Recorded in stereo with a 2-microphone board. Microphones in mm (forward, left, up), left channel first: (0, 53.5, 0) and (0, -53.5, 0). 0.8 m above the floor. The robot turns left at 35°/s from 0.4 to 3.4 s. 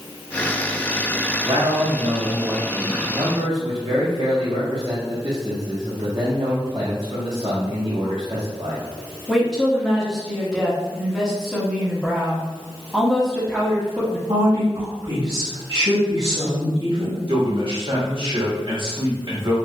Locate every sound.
1.4 s a man speaking: 110° right, 1.1 m; by 3.0 s 165° right, 1.1 m
3.1 s a man speaking: 55° right (ahead or behind), 1.0 m; by 8.8 s 45° right (ahead or behind), 1.0 m
9.3 s a woman speaking: centre (ahead or behind), 1.2 m
14.3 s a woman speaking: 50° right (ahead or behind), 1.6 m
17.3 s a man speaking: 55° right (ahead or behind), 1.2 m